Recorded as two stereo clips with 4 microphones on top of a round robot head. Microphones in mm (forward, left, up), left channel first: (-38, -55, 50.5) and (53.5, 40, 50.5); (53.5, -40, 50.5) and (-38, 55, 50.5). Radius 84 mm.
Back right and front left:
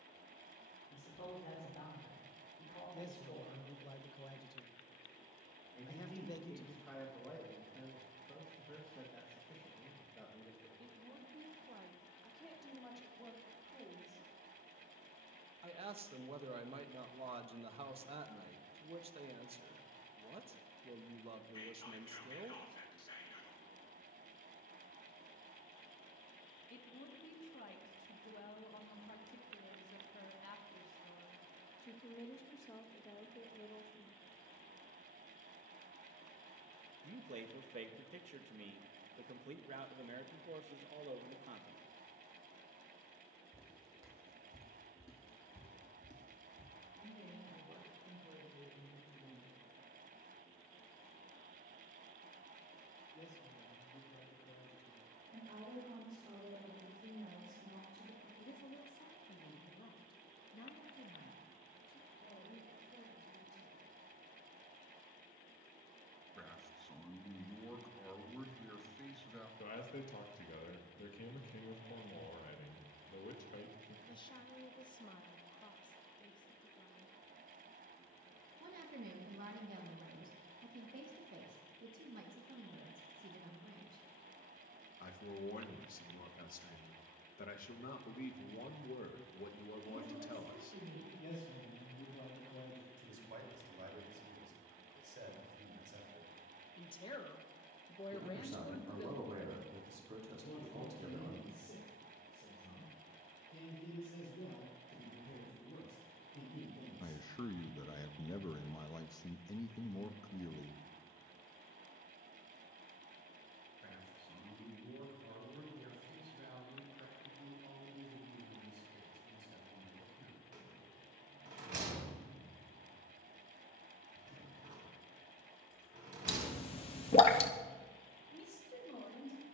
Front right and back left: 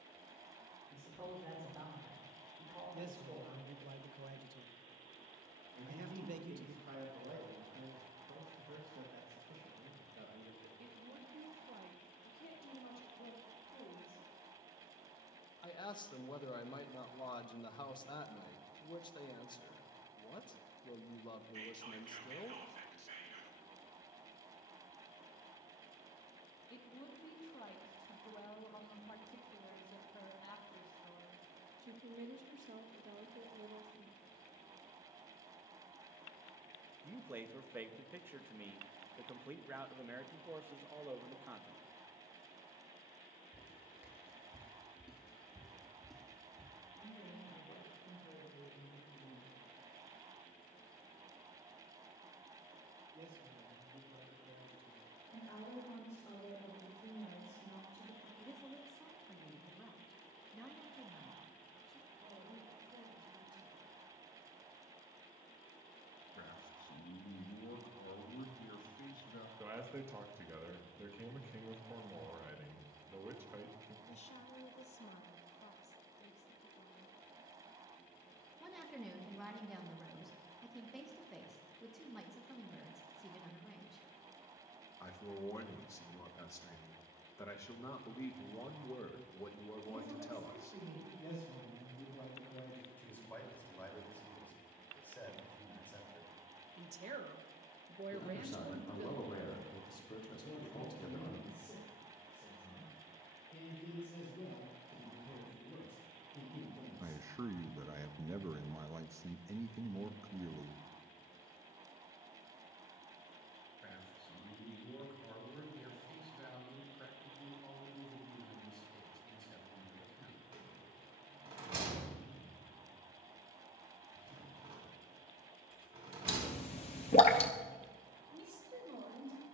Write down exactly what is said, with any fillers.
I suppose that's about it. He called me Yes, Lord, I spoiled. will be glad to correct it to you. And I have to he beg you to speaks be kind of politely and says Philip the Third said that sufficiently without leadership. It would be a fight. I can't do much. Look, please. I asked them whether I might not lodge in the house that night, to which they answered, "What? Will you love Englishmen still?" It would be trite to dwell on the particulars of her after-story. She committed herself a delicate little thing. You Glazer faked a picture to me, the complete route of American forces all over the continent. You mean I worked comparatively into the mission? Yes, Lord, I will be glad to correct it to you. And I would hunt other and everything else, not to the... It is a little soft for you, you're right. Now hold your hand. Keep going, I'm going to be too. Fast through New York, Harwood, near Face Without... So as they talked together, there came a king of Cornwall riding, though its height... The shadow of a smile crossed the face of the bride. One afternoon, in riding down the road, I came face to face with two mites of hummingbirds seated on a branch. I forewarn you, Signor Pastrini, that I shall not believe one word of what you are going to tell us. Yes, Lord, I will be glad to correct it. He was quite as delighted as he was. It said a few minutes after. In terror, the boy the ran toward the building. Well aware that the spirit has not altogether unsafe, said John. And it is as well to be prepared for the worst. I assure you that I have never in my life seen anything more clearly. Fast through New York, Harwood, near Face Valley, practically all over the United States, except New York County. Mister Bond,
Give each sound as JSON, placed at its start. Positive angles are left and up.
{"t": 0.9, "sound": "a man speaking", "azimuth_deg": -160, "distance_m": 3.0}
{"t": 2.9, "sound": "a man speaking", "azimuth_deg": 160, "distance_m": 0.9}
{"t": 5.8, "sound": "a man speaking", "azimuth_deg": 145, "distance_m": 1.6}
{"t": 10.8, "sound": "a woman speaking", "azimuth_deg": 105, "distance_m": 0.9}
{"t": 12.2, "sound": "a woman speaking", "azimuth_deg": -40, "distance_m": 3.0}
{"t": 15.6, "sound": "a man speaking", "azimuth_deg": 5, "distance_m": 1.0}
{"t": 21.5, "sound": "whispering", "azimuth_deg": 170, "distance_m": 1.8}
{"t": 26.7, "sound": "a woman speaking", "azimuth_deg": -105, "distance_m": 1.8}
{"t": 31.8, "sound": "a woman speaking", "azimuth_deg": 160, "distance_m": 1.5}
{"t": 37.0, "sound": "a man speaking", "azimuth_deg": 60, "distance_m": 1.0}
{"t": 43.5, "sound": "footsteps", "azimuth_deg": 70, "distance_m": 1.3}
{"t": 47.0, "sound": "a woman speaking", "azimuth_deg": 5, "distance_m": 3.5}
{"t": 53.1, "sound": "a man speaking", "azimuth_deg": -175, "distance_m": 2.5}
{"t": 55.3, "sound": "a woman speaking", "azimuth_deg": 20, "distance_m": 4.5}
{"t": 58.4, "sound": "a woman speaking", "azimuth_deg": -135, "distance_m": 1.9}
{"t": 62.2, "sound": "a woman speaking", "azimuth_deg": -170, "distance_m": 6.5}
{"t": 66.3, "sound": "a man speaking", "azimuth_deg": -45, "distance_m": 1.6}
{"t": 69.6, "sound": "a man speaking", "azimuth_deg": -155, "distance_m": 1.7}
{"t": 74.1, "sound": "a woman speaking", "azimuth_deg": -80, "distance_m": 1.0}
{"t": 78.6, "sound": "a woman speaking", "azimuth_deg": 45, "distance_m": 1.6}
{"t": 85.0, "sound": "a man speaking", "azimuth_deg": -115, "distance_m": 1.2}
{"t": 89.8, "sound": "a woman speaking", "azimuth_deg": 65, "distance_m": 4.5}
{"t": 91.2, "sound": "a man speaking", "azimuth_deg": -105, "distance_m": 2.0}
{"t": 93.0, "sound": "a man speaking", "azimuth_deg": 30, "distance_m": 3.5}
{"t": 96.8, "sound": "a woman speaking", "azimuth_deg": 170, "distance_m": 1.2}
{"t": 98.1, "sound": "a man speaking", "azimuth_deg": 10, "distance_m": 3.0}
{"t": 100.4, "sound": "a man speaking", "azimuth_deg": -120, "distance_m": 4.0}
{"t": 107.0, "sound": "a man speaking", "azimuth_deg": -175, "distance_m": 0.7}
{"t": 113.8, "sound": "a man speaking", "azimuth_deg": 40, "distance_m": 6.0}
{"t": 120.5, "sound": "a rattle", "azimuth_deg": 80, "distance_m": 3.0}
{"t": 126.3, "sound": "a pop", "azimuth_deg": -90, "distance_m": 0.8}
{"t": 128.3, "sound": "a woman speaking", "azimuth_deg": -175, "distance_m": 6.0}